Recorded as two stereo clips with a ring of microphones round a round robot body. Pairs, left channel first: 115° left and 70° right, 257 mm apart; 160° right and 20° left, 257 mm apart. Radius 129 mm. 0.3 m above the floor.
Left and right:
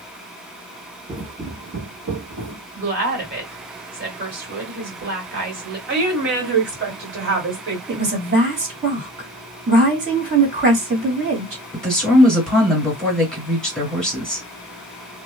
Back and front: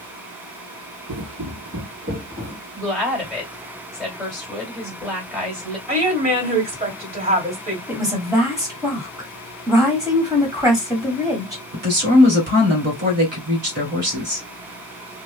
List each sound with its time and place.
1.1 s footsteps: 5° left, 0.8 m; by 2.6 s 50° right, 1.0 m
2.8 s a woman speaking: 75° right, 1.7 m
5.9 s a woman speaking: 35° right, 1.8 m
7.9 s a woman speaking: 50° right, 1.9 m
11.7 s a woman speaking: 25° left, 1.8 m